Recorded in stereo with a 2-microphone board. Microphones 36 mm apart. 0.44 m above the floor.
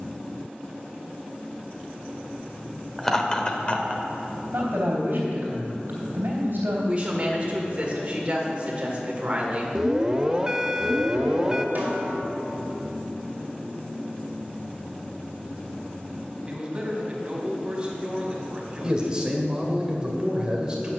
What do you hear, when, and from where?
3.0 s laughter: 10° left (ahead or behind), 1.2 m; by 4.0 s 40° left (ahead or behind), 1.4 m
4.5 s a woman speaking: 65° right (ahead or behind), 3 m
6.9 s a woman speaking: 30° right (ahead or behind), 1.4 m
9.8 s an alarm: 20° right (ahead or behind), 0.8 m
11.8 s a snare drum: 55° right (ahead or behind), 2.5 m
16.5 s a man speaking: 25° right (ahead or behind), 2.5 m
18.8 s a man speaking: 20° right (ahead or behind), 2 m